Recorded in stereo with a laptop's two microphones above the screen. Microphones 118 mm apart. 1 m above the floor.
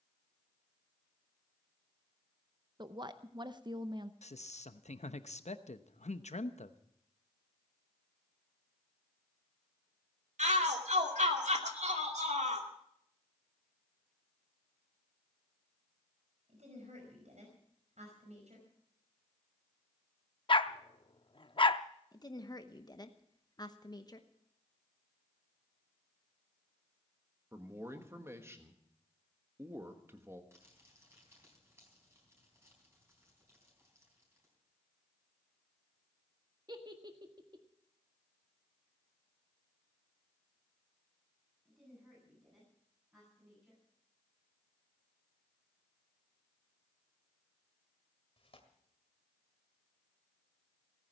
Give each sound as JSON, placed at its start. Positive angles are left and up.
{"t": 2.8, "sound": "a woman speaking", "side_deg": -40, "distance_m": 0.6}
{"t": 4.2, "sound": "a man speaking", "side_deg": 75, "distance_m": 0.9}
{"t": 10.4, "sound": "a shout", "side_deg": -80, "distance_m": 2.5}
{"t": 16.5, "sound": "a woman speaking", "side_deg": -75, "distance_m": 5.0}
{"t": 20.5, "sound": "a dog barking", "side_deg": 45, "distance_m": 0.6}
{"t": 22.1, "sound": "a woman speaking", "side_deg": 35, "distance_m": 0.9}
{"t": 27.5, "sound": "a man speaking", "side_deg": -20, "distance_m": 1.4}
{"t": 30.5, "sound": "crumpling", "side_deg": -20, "distance_m": 4.0}
{"t": 36.7, "sound": "a giggle", "side_deg": -35, "distance_m": 1.7}
{"t": 41.6, "sound": "a woman speaking", "side_deg": -20, "distance_m": 8.5}
{"t": 48.4, "sound": "tearing paper", "side_deg": 55, "distance_m": 2.0}